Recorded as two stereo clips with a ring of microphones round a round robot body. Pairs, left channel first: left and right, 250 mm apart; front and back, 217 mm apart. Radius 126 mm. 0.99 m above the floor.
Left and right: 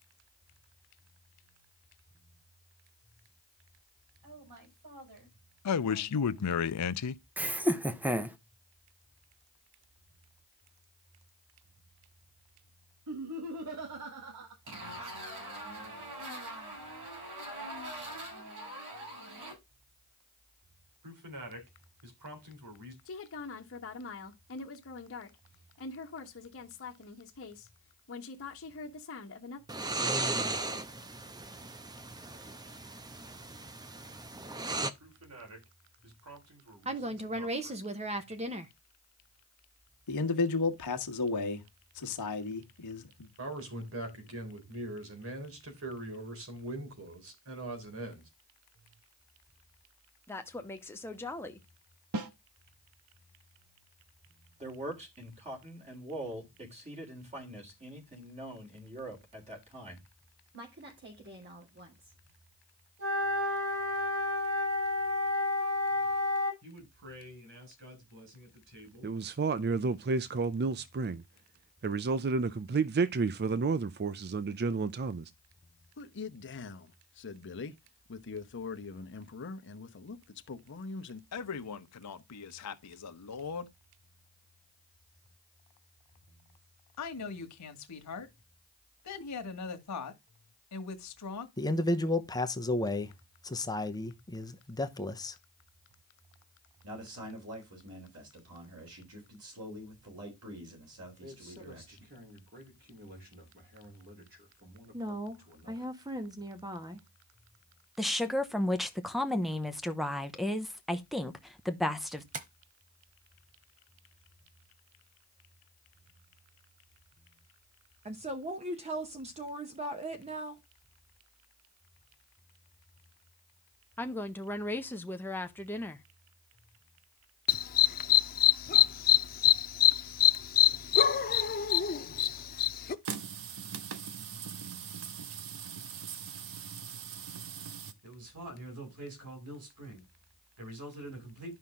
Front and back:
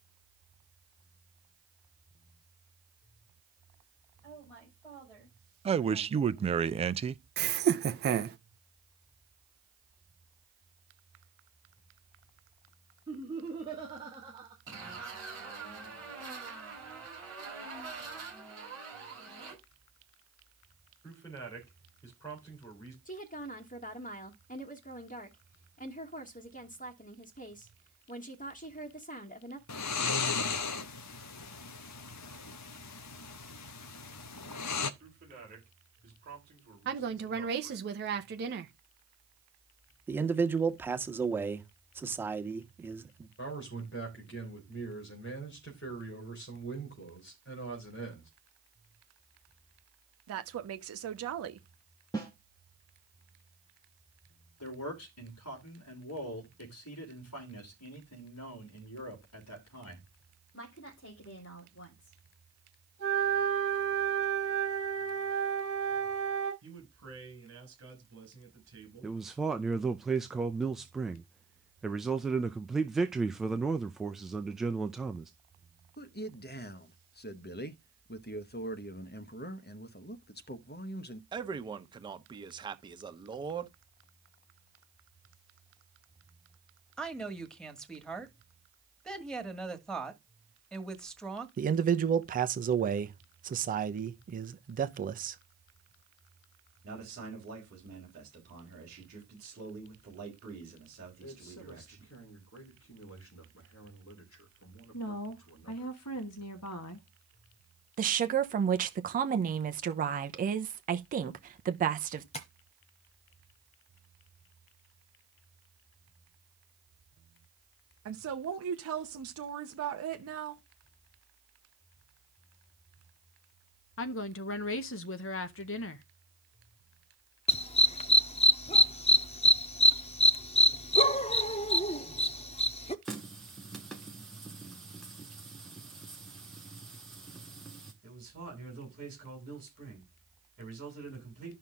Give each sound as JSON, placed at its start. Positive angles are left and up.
{"t": 4.2, "sound": "a woman speaking", "azimuth_deg": -85, "distance_m": 6.0}
{"t": 5.7, "sound": "a man speaking", "azimuth_deg": 115, "distance_m": 0.7}
{"t": 7.4, "sound": "laughter", "azimuth_deg": -170, "distance_m": 0.8}
{"t": 13.1, "sound": "laughter", "azimuth_deg": -110, "distance_m": 1.5}
{"t": 14.7, "sound": "a zipper", "azimuth_deg": -105, "distance_m": 7.5}
{"t": 21.0, "sound": "a man speaking", "azimuth_deg": -80, "distance_m": 4.0}
{"t": 23.1, "sound": "a woman speaking", "azimuth_deg": 50, "distance_m": 1.3}
{"t": 29.7, "sound": "snoring", "azimuth_deg": -15, "distance_m": 0.6}
{"t": 35.0, "sound": "a man speaking", "azimuth_deg": -120, "distance_m": 4.5}
{"t": 36.9, "sound": "a woman speaking", "azimuth_deg": -150, "distance_m": 1.0}
{"t": 40.1, "sound": "a man speaking", "azimuth_deg": 100, "distance_m": 1.5}
{"t": 43.4, "sound": "a man speaking", "azimuth_deg": -50, "distance_m": 3.5}
{"t": 50.3, "sound": "a woman speaking", "azimuth_deg": 170, "distance_m": 1.2}
{"t": 52.1, "sound": "a snare drum", "azimuth_deg": -75, "distance_m": 1.4}
{"t": 54.6, "sound": "a man speaking", "azimuth_deg": -25, "distance_m": 3.5}
{"t": 60.5, "sound": "a woman speaking", "azimuth_deg": -45, "distance_m": 3.0}
{"t": 63.0, "sound": "a flute", "azimuth_deg": -130, "distance_m": 6.5}
{"t": 66.6, "sound": "a man speaking", "azimuth_deg": -135, "distance_m": 5.5}
{"t": 69.0, "sound": "a man speaking", "azimuth_deg": -90, "distance_m": 0.5}
{"t": 76.0, "sound": "a man speaking", "azimuth_deg": 45, "distance_m": 1.0}
{"t": 81.3, "sound": "a man speaking", "azimuth_deg": 110, "distance_m": 1.2}
{"t": 87.0, "sound": "a woman speaking", "azimuth_deg": 85, "distance_m": 1.8}
{"t": 91.6, "sound": "a man speaking", "azimuth_deg": 160, "distance_m": 0.9}
{"t": 96.8, "sound": "a man speaking", "azimuth_deg": -125, "distance_m": 3.5}
{"t": 101.2, "sound": "a man speaking", "azimuth_deg": -40, "distance_m": 3.5}
{"t": 104.9, "sound": "a woman speaking", "azimuth_deg": -15, "distance_m": 1.2}
{"t": 108.0, "sound": "a woman speaking", "azimuth_deg": 180, "distance_m": 0.9}
{"t": 112.3, "sound": "tapping", "azimuth_deg": -50, "distance_m": 0.9}
{"t": 118.0, "sound": "a woman speaking", "azimuth_deg": -155, "distance_m": 0.9}
{"t": 124.0, "sound": "a woman speaking", "azimuth_deg": 10, "distance_m": 0.7}
{"t": 127.5, "sound": "a dog barking", "azimuth_deg": 50, "distance_m": 0.6}
{"t": 133.1, "sound": "a running tap", "azimuth_deg": -90, "distance_m": 0.9}
{"t": 138.0, "sound": "a man speaking", "azimuth_deg": -120, "distance_m": 7.0}